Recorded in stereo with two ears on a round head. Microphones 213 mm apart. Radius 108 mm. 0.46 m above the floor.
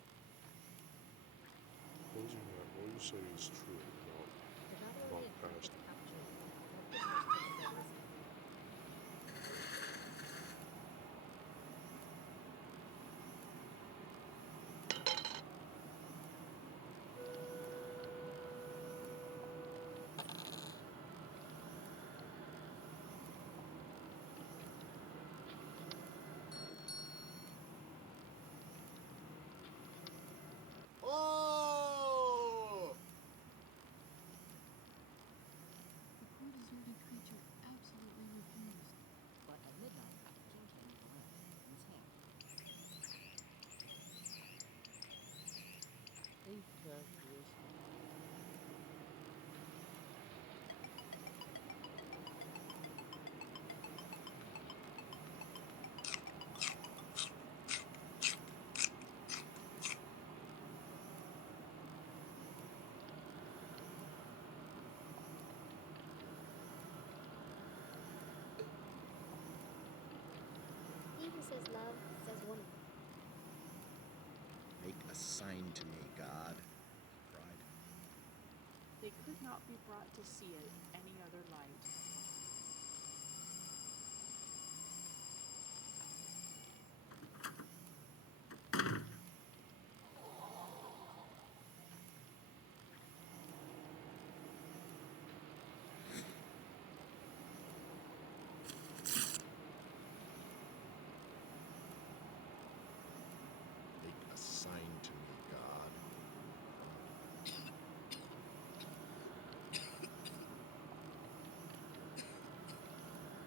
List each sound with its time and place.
2.1 s a man speaking: 30° right (ahead or behind)
4.7 s a woman speaking: 50° left (ahead or behind)
6.9 s a scream: 65° right (ahead or behind)
9.2 s a sliding door: 45° left (ahead or behind)
14.9 s a dropped coin: 65° right (ahead or behind)
17.1 s a flute: 10° left (ahead or behind)
20.2 s a dropped coin: 15° left (ahead or behind)
26.5 s a doorbell: 20° left (ahead or behind)
31.0 s a shout: 20° right (ahead or behind)
36.2 s a woman speaking: 60° left (ahead or behind)
39.5 s a man speaking: 75° right (ahead or behind)
42.4 s a bird: 75° left (ahead or behind)
46.5 s a man speaking: 5° left (ahead or behind)
50.7 s a ringtone: 55° left (ahead or behind)
56.0 s chewing: 80° left
68.6 s a cowbell: 80° right
71.2 s a woman speaking: 20° left (ahead or behind)
74.8 s a man speaking: centre (ahead or behind)
79.0 s a woman speaking: 15° right (ahead or behind)
81.8 s an alarm: 40° left (ahead or behind)
87.1 s a door slam: 65° left (ahead or behind)
90.0 s laughter: 20° right (ahead or behind)
96.0 s a whoosh: 45° left (ahead or behind)
98.6 s tearing paper: 65° right (ahead or behind)
104.0 s a man speaking: 55° left (ahead or behind)
107.5 s a cough: 80° left